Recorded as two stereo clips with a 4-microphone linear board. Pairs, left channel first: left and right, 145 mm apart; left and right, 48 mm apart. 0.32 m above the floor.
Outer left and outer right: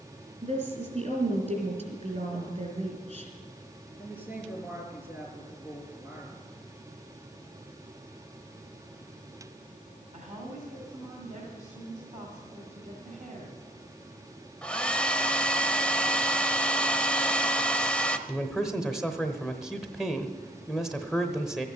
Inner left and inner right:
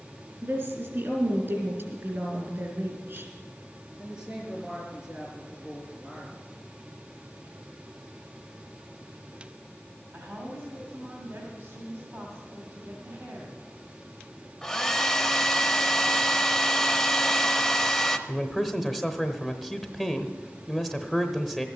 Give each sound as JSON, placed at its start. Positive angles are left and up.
{"t": 0.4, "sound": "a woman speaking", "side_deg": -50, "distance_m": 4.0}
{"t": 4.0, "sound": "a man speaking", "side_deg": -15, "distance_m": 4.5}
{"t": 10.1, "sound": "a woman speaking", "side_deg": -60, "distance_m": 2.0}
{"t": 14.6, "sound": "a hair dryer", "side_deg": 10, "distance_m": 0.7}
{"t": 18.3, "sound": "a man speaking", "side_deg": -5, "distance_m": 0.9}